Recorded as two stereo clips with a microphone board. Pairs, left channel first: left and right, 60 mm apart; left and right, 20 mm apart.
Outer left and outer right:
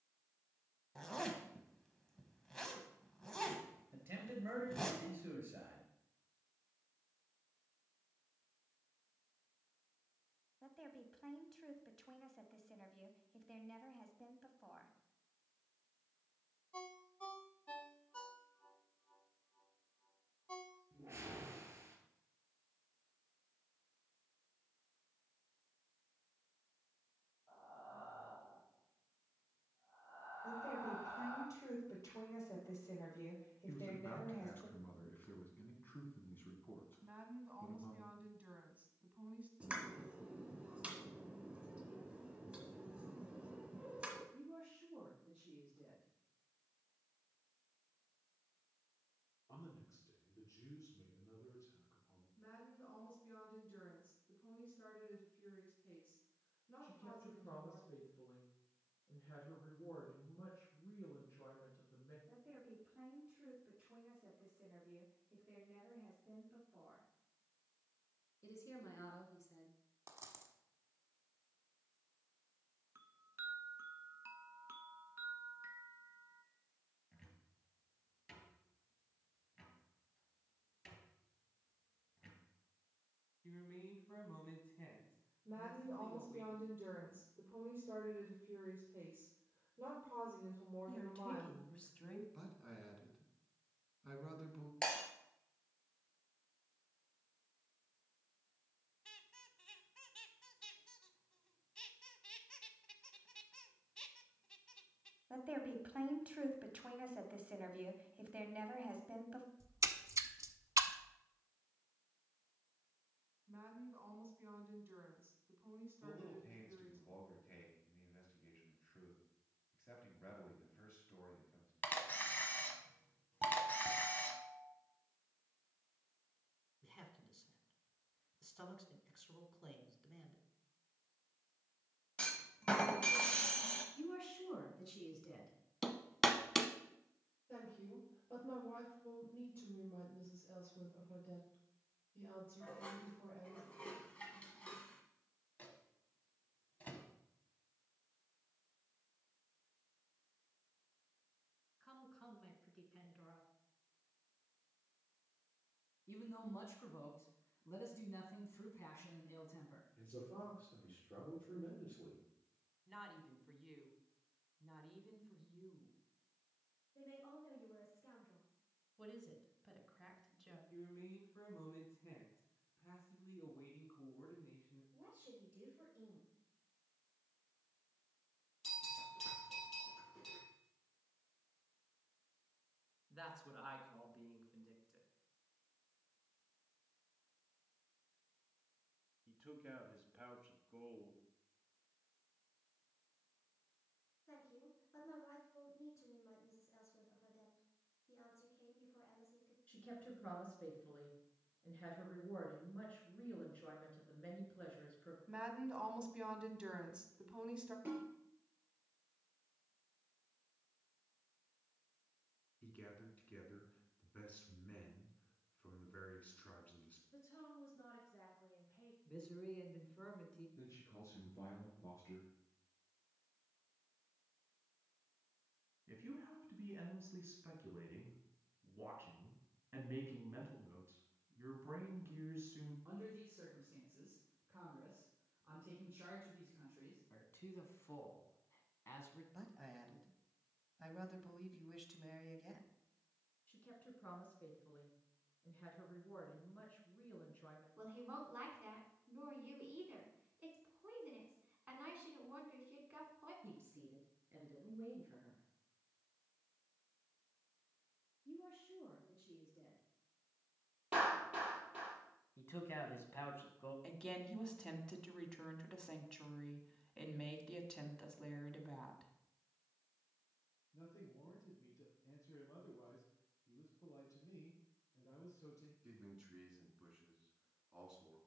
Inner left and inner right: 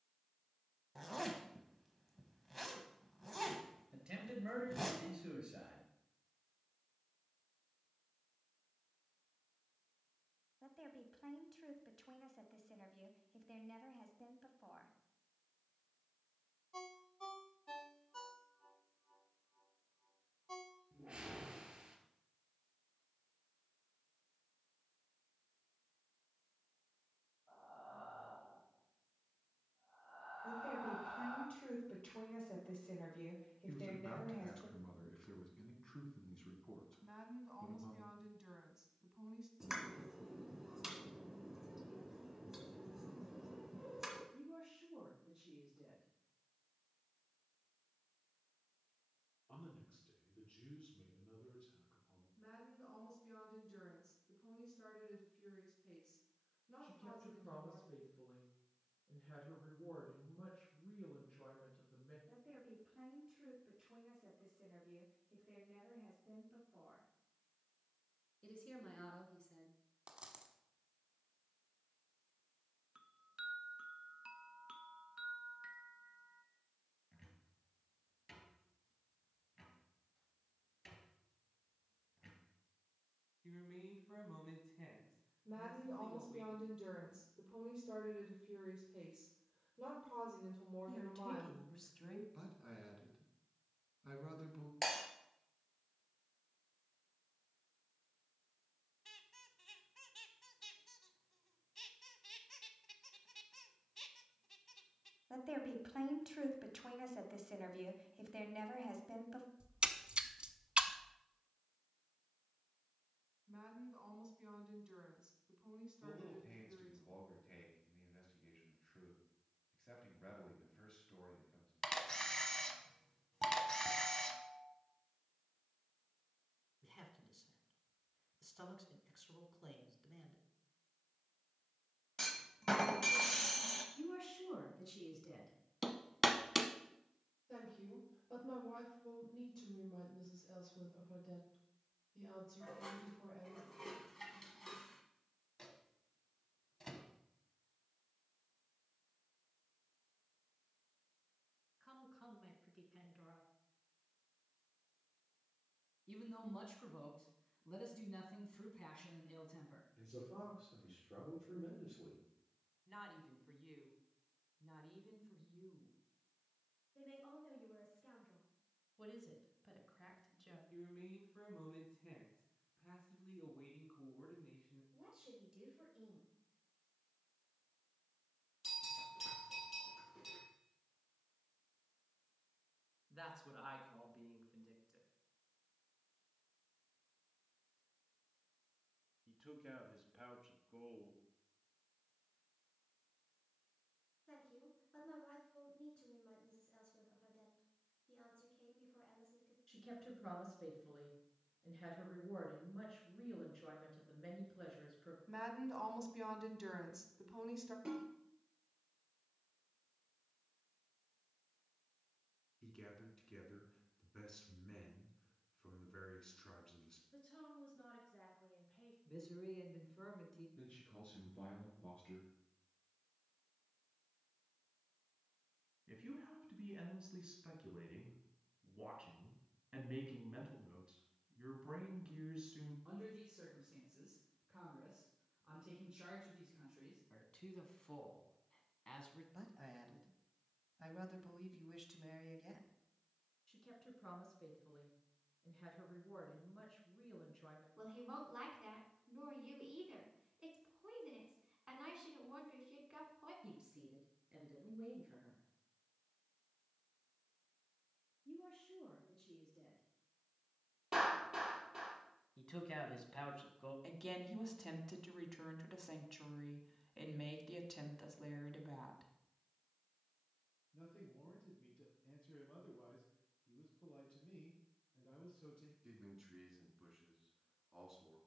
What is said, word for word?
Attempted murder and suicide. Let there be plain truth between us at this interview, if there never has been before. Let there be plain truth between us at this interview, He if was there about never to has ask her been. mother if there was any truth in these reports. Maddened But almost about beyond endurance, the pony. You are sure that she is dead? On the next day, the Jews made another attack upon the. Maddened almost beyond endurance, the pony started at a furious pace. Not She kept her promise faithfully, and had her reward in much real enjoyment of the many. Let there be plain truth between us at this interview, if there never has been before. It is here, my Otto, he said. He remained for a moment tense. Maddened almost beyond endurance, the pony started at a furious pace, not pausing until more than a mile. You're taking restraint. But, I added, I rather believe. Let there be plain truth between us at this interview, if there never has been before. Maddened almost beyond endurance, the pony started at a little pains to do the vulgar take in the investigation of truth, accepting readily the first story that comes. We have to descend. The stomach's inexorable claims demand it. You are sure that she is dead? Thank you, but my wife won't need to remind Missus Ellsworth of her death, he answered only for Ellie. Come, come, my pretty Pandora. Even though much provoked, let us do nothing through passion and ill temper. It's a fox. I struggle tremendously. Not even for you. Not even for you. They may all know you are a scoundrel. What is it but a cracked joke? He remained for a moment tense, passively awaiting coordination. What should he do for ing? That's what I call being vindictive. He took out his pouch of gold. Thank you, but my wife won't need to remind Missus Ellsworth of her debt. The answer came before Allison could. She kept her promise faithfully, and had her reward in much real enjoyment of the many pleasures. Pro- Maddened almost beyond endurance, the pony started. He gathered together the best men from the various tribes of the. The tone was not exactly impatient. Misery and infirmity. Then she calls him a violent monster. If you have to be endlessly speculating, watching, and making mental notes, your brain gears soon. Under these circumstances, Congress, on taking charge of these countries, are to the full, as re- But, I added, I rather believe you wish to marry again. She kept her promise faithfully, and had her reward in much real enjoyment. Well, he won't like that, nor you either. It's poisonous, and I shouldn't wonder if you'd got poisoned. Deep-seated, evidently waiting for her. You are sure that she is dead? He took out his pouch of gold. Again he was tempted to return to the sanctuary and make the attempt as Larry the Bat. Nothing warranted me to answer him otherwise. He was polite to me, and I was so taken. Digging trees and bushes also were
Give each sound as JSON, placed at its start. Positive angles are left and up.
{"t": 0.9, "sound": "a zipper", "side_deg": 10, "distance_m": 1.3}
{"t": 3.9, "sound": "a man speaking", "side_deg": -35, "distance_m": 3.0}
{"t": 10.6, "sound": "a woman speaking", "side_deg": 5, "distance_m": 1.1}
{"t": 16.7, "sound": "a ringtone", "side_deg": 20, "distance_m": 0.6}
{"t": 20.9, "sound": "a whoosh", "side_deg": -50, "distance_m": 1.4}
{"t": 27.5, "sound": "breathing", "side_deg": 45, "distance_m": 3.5}
{"t": 30.4, "sound": "a woman speaking", "side_deg": 75, "distance_m": 5.0}
{"t": 33.7, "sound": "a man speaking", "side_deg": 35, "distance_m": 1.9}
{"t": 37.0, "sound": "a woman speaking", "side_deg": -30, "distance_m": 1.4}
{"t": 39.6, "sound": "a pop", "side_deg": -20, "distance_m": 1.7}
{"t": 44.3, "sound": "a woman speaking", "side_deg": -10, "distance_m": 5.0}
{"t": 49.5, "sound": "a man speaking", "side_deg": 75, "distance_m": 5.0}
{"t": 52.4, "sound": "a woman speaking", "side_deg": 30, "distance_m": 3.5}
{"t": 56.8, "sound": "a woman speaking", "side_deg": 65, "distance_m": 2.5}
{"t": 62.3, "sound": "a woman speaking", "side_deg": -20, "distance_m": 3.5}
{"t": 68.4, "sound": "a woman speaking", "side_deg": 65, "distance_m": 2.5}
{"t": 70.1, "sound": "a dropped coin", "side_deg": -55, "distance_m": 1.0}
{"t": 73.0, "sound": "a chime", "side_deg": -45, "distance_m": 0.6}
{"t": 77.1, "sound": "a cupboard door", "side_deg": 10, "distance_m": 2.0}
{"t": 83.4, "sound": "a man speaking", "side_deg": 30, "distance_m": 2.0}
{"t": 85.5, "sound": "a woman speaking", "side_deg": -40, "distance_m": 5.5}
{"t": 90.9, "sound": "a woman speaking", "side_deg": 20, "distance_m": 1.4}
{"t": 92.3, "sound": "a man speaking", "side_deg": 0, "distance_m": 2.0}
{"t": 94.8, "sound": "breaking glass", "side_deg": 15, "distance_m": 2.0}
{"t": 99.0, "sound": "a squeak", "side_deg": 15, "distance_m": 0.6}
{"t": 105.3, "sound": "a woman speaking", "side_deg": -25, "distance_m": 1.1}
{"t": 109.6, "sound": "a splash", "side_deg": -65, "distance_m": 0.5}
{"t": 113.5, "sound": "a woman speaking", "side_deg": -40, "distance_m": 1.8}
{"t": 116.0, "sound": "a man speaking", "side_deg": 45, "distance_m": 4.0}
{"t": 121.8, "sound": "a camera shutter", "side_deg": 35, "distance_m": 1.0}
{"t": 123.4, "sound": "a doorbell", "side_deg": -20, "distance_m": 1.4}
{"t": 126.8, "sound": "a man speaking", "side_deg": 5, "distance_m": 1.5}
{"t": 132.2, "sound": "a clunk", "side_deg": 20, "distance_m": 1.2}
{"t": 133.9, "sound": "a woman speaking", "side_deg": 15, "distance_m": 2.5}
{"t": 135.8, "sound": "hammering", "side_deg": 5, "distance_m": 0.8}
{"t": 137.5, "sound": "a woman speaking", "side_deg": 25, "distance_m": 5.5}
{"t": 142.6, "sound": "dishes clattering", "side_deg": 25, "distance_m": 1.4}
{"t": 145.6, "sound": "a microwave", "side_deg": 30, "distance_m": 1.1}
{"t": 151.8, "sound": "a woman speaking", "side_deg": 10, "distance_m": 2.5}
{"t": 156.1, "sound": "a man speaking", "side_deg": 50, "distance_m": 1.6}
{"t": 160.0, "sound": "a man speaking", "side_deg": 30, "distance_m": 5.0}
{"t": 162.9, "sound": "a woman speaking", "side_deg": 0, "distance_m": 1.5}
{"t": 166.9, "sound": "a woman speaking", "side_deg": 65, "distance_m": 4.0}
{"t": 169.0, "sound": "a woman speaking", "side_deg": 5, "distance_m": 1.9}
{"t": 170.7, "sound": "a man speaking", "side_deg": 55, "distance_m": 2.5}
{"t": 174.9, "sound": "a woman speaking", "side_deg": -30, "distance_m": 4.0}
{"t": 178.6, "sound": "a bell", "side_deg": 5, "distance_m": 5.0}
{"t": 183.1, "sound": "a man speaking", "side_deg": -10, "distance_m": 2.0}
{"t": 189.3, "sound": "a man speaking", "side_deg": -10, "distance_m": 0.9}
{"t": 194.3, "sound": "a woman speaking", "side_deg": 65, "distance_m": 3.5}
{"t": 199.7, "sound": "a woman speaking", "side_deg": 25, "distance_m": 3.5}
{"t": 205.3, "sound": "a woman speaking", "side_deg": -15, "distance_m": 1.2}
{"t": 207.8, "sound": "a snare drum", "side_deg": -25, "distance_m": 5.0}
{"t": 212.6, "sound": "a man speaking", "side_deg": 25, "distance_m": 1.9}
{"t": 217.1, "sound": "a woman speaking", "side_deg": 65, "distance_m": 3.0}
{"t": 219.1, "sound": "a man speaking", "side_deg": 20, "distance_m": 2.0}
{"t": 220.6, "sound": "a man speaking", "side_deg": 65, "distance_m": 3.5}
{"t": 225.9, "sound": "a woman speaking", "side_deg": -45, "distance_m": 2.5}
{"t": 232.8, "sound": "a man speaking", "side_deg": -35, "distance_m": 2.5}
{"t": 237.1, "sound": "a man speaking", "side_deg": 50, "distance_m": 1.5}
{"t": 239.3, "sound": "a man speaking", "side_deg": 0, "distance_m": 1.3}
{"t": 243.5, "sound": "a woman speaking", "side_deg": 30, "distance_m": 2.0}
{"t": 247.8, "sound": "a woman speaking", "side_deg": -25, "distance_m": 2.5}
{"t": 253.4, "sound": "a woman speaking", "side_deg": -40, "distance_m": 3.5}
{"t": 258.2, "sound": "a woman speaking", "side_deg": 45, "distance_m": 3.5}
{"t": 260.9, "sound": "a clap", "side_deg": -20, "distance_m": 5.5}
{"t": 262.4, "sound": "a man speaking", "side_deg": 45, "distance_m": 1.5}
{"t": 263.8, "sound": "a woman speaking", "side_deg": 15, "distance_m": 1.4}
{"t": 270.7, "sound": "a man speaking", "side_deg": 80, "distance_m": 4.0}
{"t": 275.8, "sound": "a man speaking", "side_deg": -15, "distance_m": 3.0}